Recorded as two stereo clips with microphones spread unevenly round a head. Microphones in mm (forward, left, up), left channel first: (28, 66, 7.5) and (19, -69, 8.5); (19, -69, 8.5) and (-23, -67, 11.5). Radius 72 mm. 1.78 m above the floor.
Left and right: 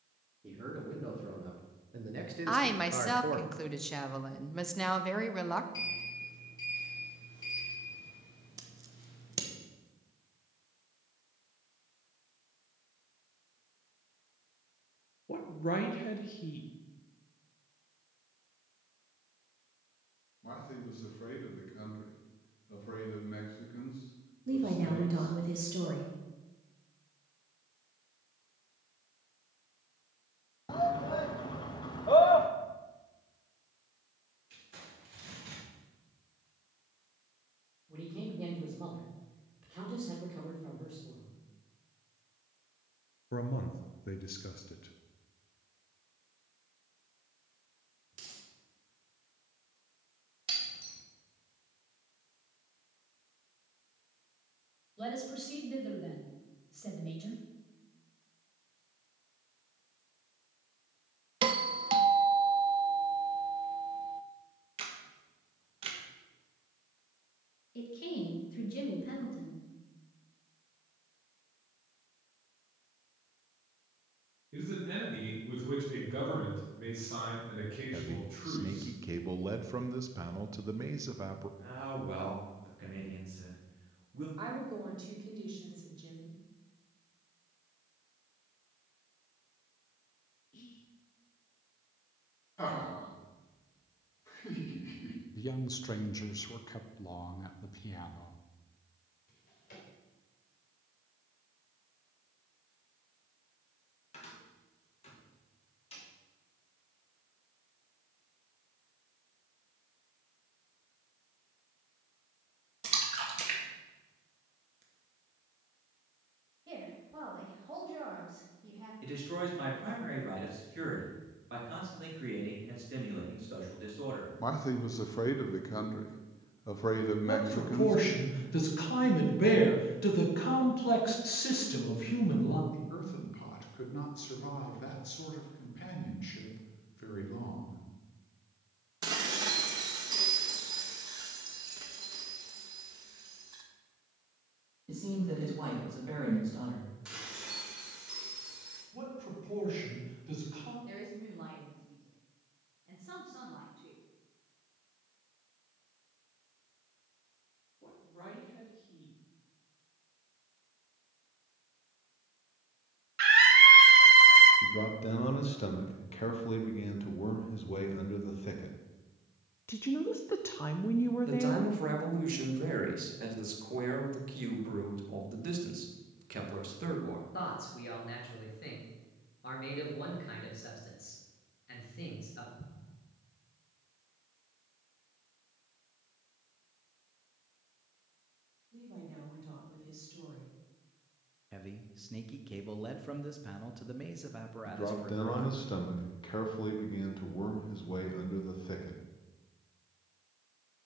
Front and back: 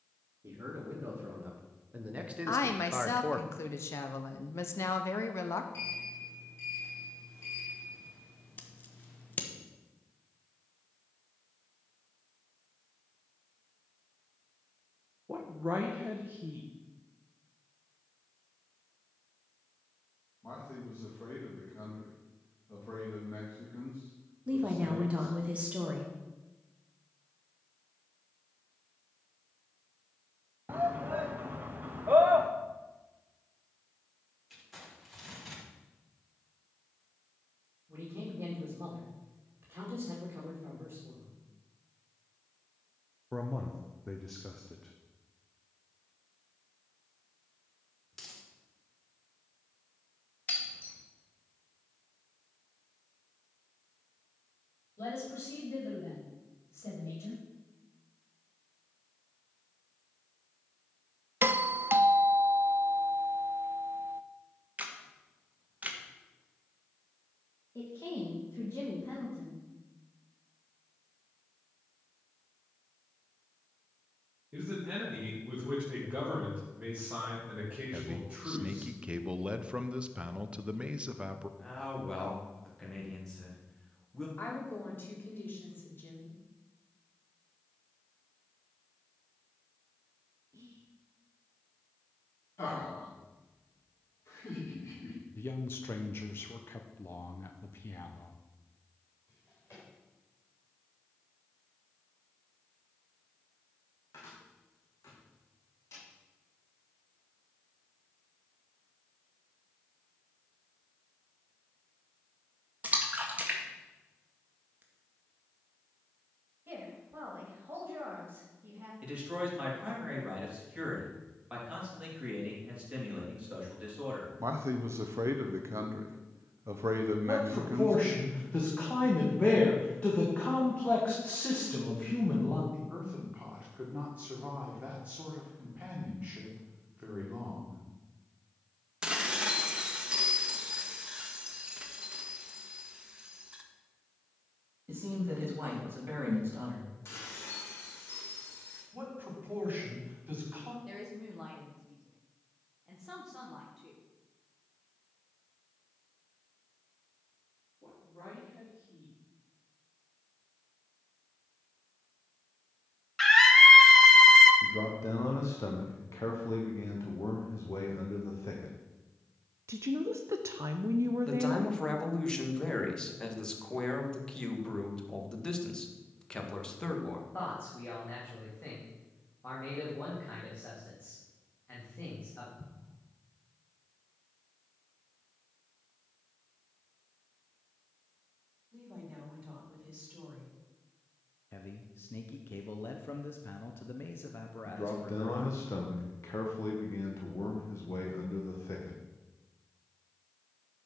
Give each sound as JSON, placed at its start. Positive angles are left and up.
{"t": 0.4, "sound": "a man speaking", "azimuth_deg": -160, "distance_m": 2.0}
{"t": 2.5, "sound": "a woman speaking", "azimuth_deg": 0, "distance_m": 0.9}
{"t": 5.7, "sound": "a sliding door", "azimuth_deg": 25, "distance_m": 5.0}
{"t": 8.6, "sound": "scissors", "azimuth_deg": -35, "distance_m": 1.1}
{"t": 15.3, "sound": "a woman speaking", "azimuth_deg": 115, "distance_m": 1.2}
{"t": 20.4, "sound": "a man speaking", "azimuth_deg": 70, "distance_m": 2.5}
{"t": 24.5, "sound": "a woman speaking", "azimuth_deg": -125, "distance_m": 1.2}
{"t": 30.7, "sound": "a shout", "azimuth_deg": 140, "distance_m": 0.7}
{"t": 34.5, "sound": "crumpling", "azimuth_deg": -95, "distance_m": 4.5}
{"t": 37.9, "sound": "a man speaking", "azimuth_deg": -160, "distance_m": 2.5}
{"t": 43.3, "sound": "a man speaking", "azimuth_deg": 90, "distance_m": 0.6}
{"t": 48.1, "sound": "a dropped coin", "azimuth_deg": -85, "distance_m": 2.0}
{"t": 50.5, "sound": "breaking glass", "azimuth_deg": -45, "distance_m": 2.5}
{"t": 55.0, "sound": "a woman speaking", "azimuth_deg": 0, "distance_m": 3.5}
{"t": 61.4, "sound": "a doorbell", "azimuth_deg": -150, "distance_m": 0.6}
{"t": 64.8, "sound": "a camera shutter", "azimuth_deg": -140, "distance_m": 1.3}
{"t": 67.8, "sound": "a woman speaking", "azimuth_deg": 65, "distance_m": 2.5}
{"t": 74.5, "sound": "a man speaking", "azimuth_deg": -120, "distance_m": 2.5}
{"t": 77.9, "sound": "a man speaking", "azimuth_deg": -145, "distance_m": 0.6}
{"t": 81.6, "sound": "a man speaking", "azimuth_deg": -85, "distance_m": 2.0}
{"t": 84.4, "sound": "a woman speaking", "azimuth_deg": -35, "distance_m": 3.0}
{"t": 90.5, "sound": "whispering", "azimuth_deg": 125, "distance_m": 0.8}
{"t": 92.6, "sound": "laughter", "azimuth_deg": 15, "distance_m": 3.5}
{"t": 95.3, "sound": "a man speaking", "azimuth_deg": 30, "distance_m": 0.8}
{"t": 99.3, "sound": "a drawer", "azimuth_deg": 65, "distance_m": 4.0}
{"t": 104.1, "sound": "a cupboard door", "azimuth_deg": 45, "distance_m": 2.5}
{"t": 105.9, "sound": "a snare drum", "azimuth_deg": 40, "distance_m": 5.0}
{"t": 112.8, "sound": "a splash", "azimuth_deg": -140, "distance_m": 1.8}
{"t": 116.7, "sound": "a woman speaking", "azimuth_deg": -155, "distance_m": 2.5}
{"t": 119.0, "sound": "a man speaking", "azimuth_deg": -120, "distance_m": 4.0}
{"t": 124.4, "sound": "a man speaking", "azimuth_deg": 155, "distance_m": 0.8}
{"t": 127.2, "sound": "a man speaking", "azimuth_deg": 80, "distance_m": 2.0}
{"t": 132.7, "sound": "a woman speaking", "azimuth_deg": 100, "distance_m": 2.0}
{"t": 139.0, "sound": "dishes clattering", "azimuth_deg": -135, "distance_m": 1.1}
{"t": 144.9, "sound": "a man speaking", "azimuth_deg": -150, "distance_m": 3.0}
{"t": 147.1, "sound": "dishes clattering", "azimuth_deg": -10, "distance_m": 3.5}
{"t": 148.9, "sound": "a man speaking", "azimuth_deg": -145, "distance_m": 4.0}
{"t": 150.8, "sound": "a woman speaking", "azimuth_deg": -100, "distance_m": 1.6}
{"t": 157.8, "sound": "a woman speaking", "azimuth_deg": 30, "distance_m": 5.0}
{"t": 163.2, "sound": "a scream", "azimuth_deg": -85, "distance_m": 2.5}
{"t": 164.6, "sound": "a man speaking", "azimuth_deg": 45, "distance_m": 1.1}
{"t": 169.7, "sound": "a woman speaking", "azimuth_deg": 160, "distance_m": 0.7}
{"t": 171.2, "sound": "a man speaking", "azimuth_deg": -75, "distance_m": 1.9}
{"t": 177.3, "sound": "a man speaking", "azimuth_deg": 75, "distance_m": 2.5}
{"t": 182.6, "sound": "an explosion", "azimuth_deg": 125, "distance_m": 0.7}
{"t": 188.7, "sound": "a woman speaking", "azimuth_deg": -120, "distance_m": 4.5}
{"t": 191.5, "sound": "a man speaking", "azimuth_deg": -5, "distance_m": 0.7}
{"t": 194.7, "sound": "a man speaking", "azimuth_deg": 30, "distance_m": 1.3}